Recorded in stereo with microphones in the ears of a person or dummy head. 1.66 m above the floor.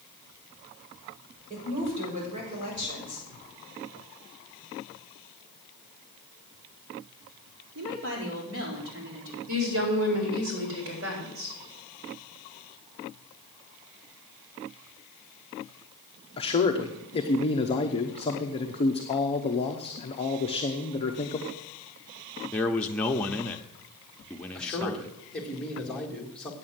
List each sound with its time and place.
1.5 s a woman speaking: 40° right (ahead or behind), 6 m
7.8 s a woman speaking: 70° right (ahead or behind), 4 m
9.5 s a woman speaking: 80° right, 4 m
16.4 s a man speaking: 25° left (ahead or behind), 0.7 m
22.5 s a man speaking: 10° left (ahead or behind), 0.7 m
24.6 s a man speaking: centre (ahead or behind), 1.7 m